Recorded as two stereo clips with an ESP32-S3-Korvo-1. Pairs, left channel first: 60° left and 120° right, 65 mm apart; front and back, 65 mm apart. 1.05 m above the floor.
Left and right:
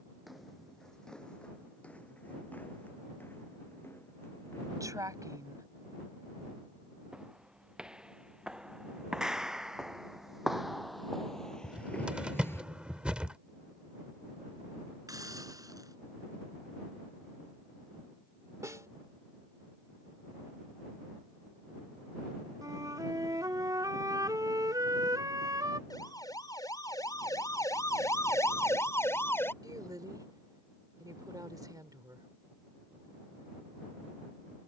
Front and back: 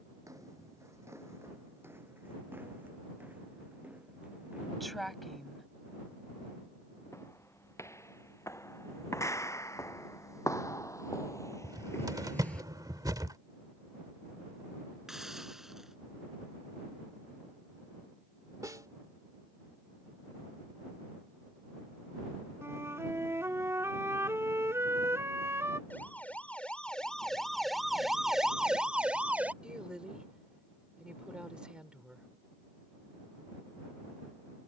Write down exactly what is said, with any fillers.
tracking, Dear Lily, and he put out his hand to her.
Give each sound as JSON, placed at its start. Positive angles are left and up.
{"t": 0.3, "sound": "footsteps", "azimuth_deg": 150}
{"t": 4.8, "sound": "a woman speaking", "azimuth_deg": -90}
{"t": 7.1, "sound": "footsteps", "azimuth_deg": -45}
{"t": 11.6, "sound": "a cupboard door", "azimuth_deg": 165}
{"t": 15.1, "sound": "a hiss", "azimuth_deg": -95}
{"t": 18.6, "sound": "a snare drum", "azimuth_deg": -155}
{"t": 22.6, "sound": "a flute", "azimuth_deg": -135}
{"t": 25.9, "sound": "a siren", "azimuth_deg": 60}
{"t": 29.6, "sound": "a woman speaking", "azimuth_deg": -105}